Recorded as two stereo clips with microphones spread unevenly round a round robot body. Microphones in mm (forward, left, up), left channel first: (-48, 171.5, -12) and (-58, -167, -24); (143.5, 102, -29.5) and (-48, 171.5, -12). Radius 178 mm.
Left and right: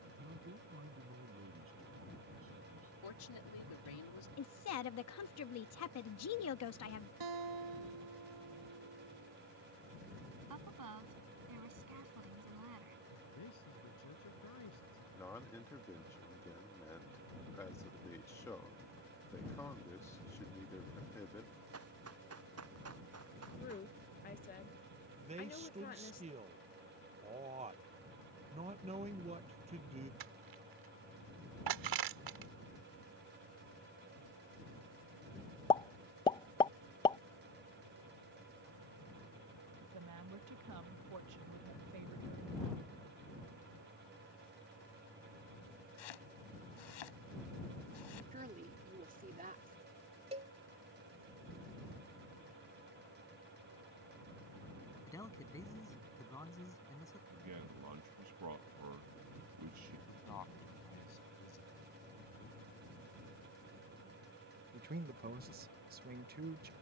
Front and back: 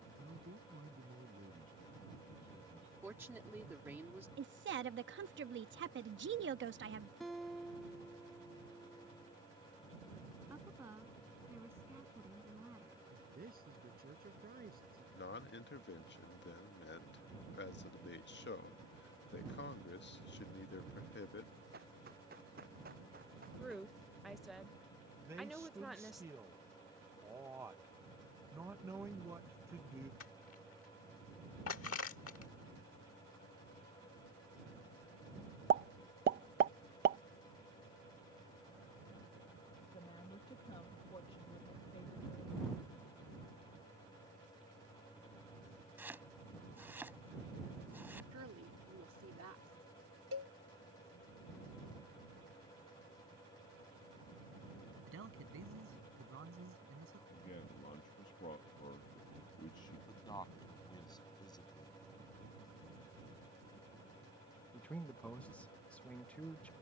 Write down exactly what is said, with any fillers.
How did my beloved lady start making sounds? Fortunately, the rain was Instead of the comfortably tepid genial ghost I have. Up above, there was scaffolding and ladders. This is the Church of Christ. Non-intervention then meant, as the debate showed, that Congress should neither prohibit. Ruth, I said, They I know it's stood not nec- still, awed, not knowing what to do. The man was to come, fortunately or favorably. Surely you will see that. Delicate vases, the bronzes, and the silk. Again, lunch was brought forth, which should the doctor also visit. Between the posts swing two ch-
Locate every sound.
0.2 s a man speaking: 145° right; by 4.0 s 135° right
3.0 s a woman speaking: 80° left
4.4 s a woman speaking: 130° left
7.2 s a guitar: 110° right
10.5 s a woman speaking: 120° right
13.1 s a man speaking: 120° left
15.2 s a man speaking: 5° left
21.7 s running footsteps: 140° right; by 23.9 s 135° right
23.6 s a woman speaking: 60° left
25.2 s a man speaking: 125° right
30.2 s crushing: 60° right
35.7 s a pop: 165° left
39.8 s a woman speaking: 85° right
46.0 s chopping: 80° left
48.3 s a woman speaking: 155° right
50.3 s a cowbell: 165° right
55.1 s a man speaking: 170° left
57.3 s a man speaking: 70° right
60.1 s a man speaking: 50° left
64.7 s a man speaking: 90° right